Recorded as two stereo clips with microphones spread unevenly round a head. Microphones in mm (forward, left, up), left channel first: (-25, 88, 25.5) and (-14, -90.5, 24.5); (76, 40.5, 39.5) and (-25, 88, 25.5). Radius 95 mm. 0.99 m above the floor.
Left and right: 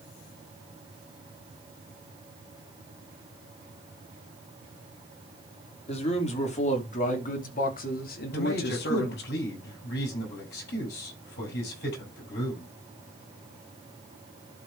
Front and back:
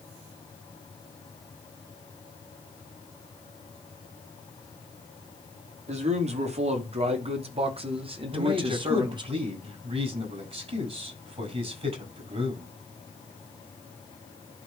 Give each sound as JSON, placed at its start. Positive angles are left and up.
{"t": 5.9, "sound": "a man speaking", "azimuth_deg": 150, "distance_m": 3.0}
{"t": 8.3, "sound": "a man speaking", "azimuth_deg": 125, "distance_m": 7.0}